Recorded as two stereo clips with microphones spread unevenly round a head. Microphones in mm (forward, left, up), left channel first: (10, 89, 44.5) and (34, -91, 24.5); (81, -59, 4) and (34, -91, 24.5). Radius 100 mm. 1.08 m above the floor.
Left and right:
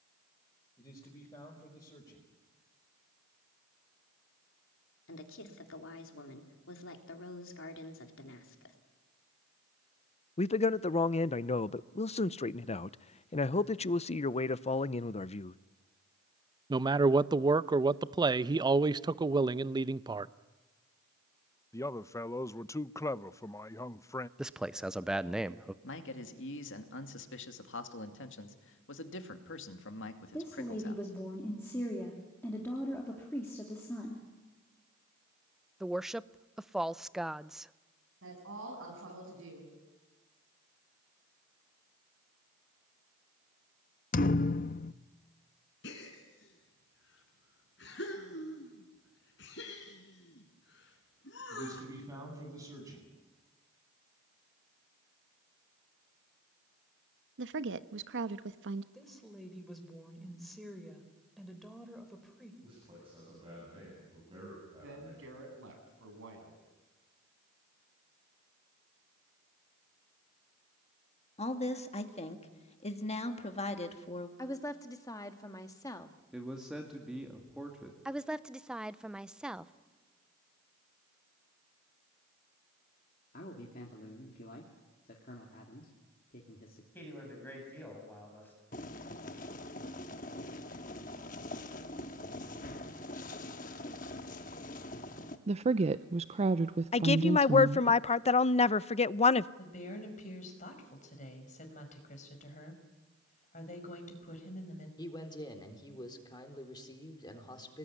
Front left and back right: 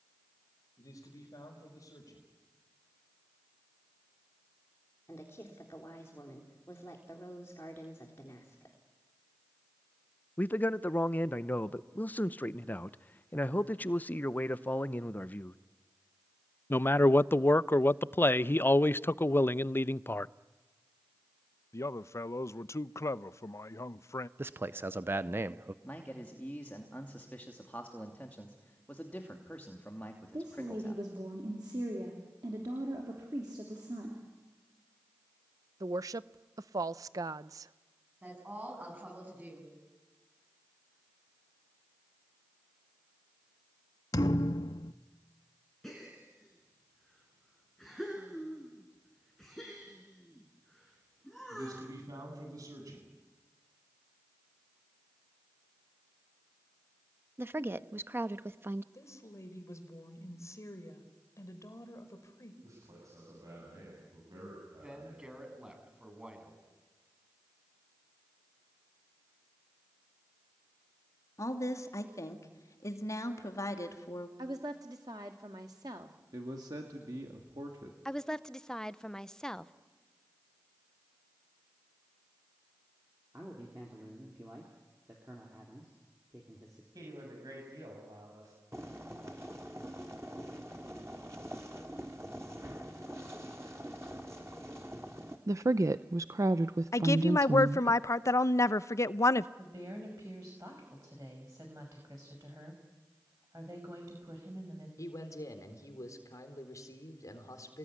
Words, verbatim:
It is to be found for the searching. And the kiss of the wise woman was like the rose gardens of Damascus. We've begun at the wrong end, I know, but we'll soon straighten it out, and I hope that you will see your way to falling in with our view. No matter what the work or what the play, he always took a willing and leading part. The other fellows were too clever for my young friend. This place has a bad name. Mike at his ease and unsuspicious of hostile intentions was a different person from Mike with his Pringles house. This lady was born in Syria and a daughter of a priest of the sun. The worship of false gods. That's all I'll trouble to do. It is to be found for the searching. The frigate was crowded with fine... This lady was born in Syria and a daughter of a priest. This place has a bad name, a very bad Then name. Garrett left for Whitehall. All this, I think, is now provided for... I was left to decide for myself. It was said to be a portrait. I was left to decide for myself. I will be phantom, if you like, said Colonel Adams, taking his seat. He learned a great deal from all of us. The frigate was crowded with... I give you my word for my part that I'll never forget one of... The Baron appears thoughtful today, said Monte Cristo to her. Are they going to put him in the midst? He went in, and he was kindly received and hospitable.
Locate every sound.
0.8 s a man speaking: 30° left, 5.5 m
5.1 s a woman speaking: 100° left, 3.5 m
10.4 s a man speaking: 50° left, 0.7 m
16.7 s a man speaking: 15° right, 0.6 m
21.7 s a man speaking: 25° left, 0.6 m
24.4 s a man speaking: 145° right, 0.7 m
25.8 s a man speaking: 105° left, 2.5 m
30.3 s a woman speaking: 175° left, 3 m
35.8 s a woman speaking: 165° right, 0.6 m
38.2 s a woman speaking: 90° right, 9 m
44.1 s a thud: 65° left, 0.6 m
45.8 s a gasp: 125° left, 4 m
51.5 s a man speaking: 155° right, 8.5 m
57.4 s a woman speaking: 100° right, 1.1 m
58.9 s a woman speaking: 10° left, 5 m
62.6 s a man speaking: 145° right, 8.5 m
64.8 s a man speaking: 75° right, 9 m
71.4 s a woman speaking: 45° left, 2.5 m
74.4 s a woman speaking: 170° left, 1.8 m
76.3 s a man speaking: 170° right, 2 m
78.0 s a woman speaking: 5° right, 0.8 m
83.3 s a man speaking: 140° left, 2.5 m
87.0 s a man speaking: straight behind, 7.5 m
88.7 s boiling: 145° left, 1.3 m
95.5 s a woman speaking: 120° right, 0.6 m
96.9 s a woman speaking: 40° left, 0.6 m
99.6 s a woman speaking: 150° left, 5.5 m
105.0 s a man speaking: 30° left, 4 m